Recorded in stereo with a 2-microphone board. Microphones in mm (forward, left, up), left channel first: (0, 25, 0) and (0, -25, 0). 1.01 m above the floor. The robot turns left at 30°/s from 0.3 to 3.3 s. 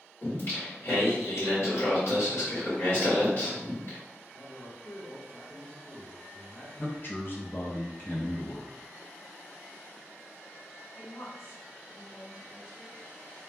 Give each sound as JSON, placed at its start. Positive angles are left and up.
{"t": 0.2, "sound": "singing", "azimuth_deg": 135, "distance_m": 1.7}
{"t": 4.3, "sound": "a man speaking", "side_deg": 50, "distance_m": 1.6}
{"t": 6.8, "sound": "a man speaking", "side_deg": 45, "distance_m": 0.7}
{"t": 10.9, "sound": "a woman speaking", "side_deg": 55, "distance_m": 1.0}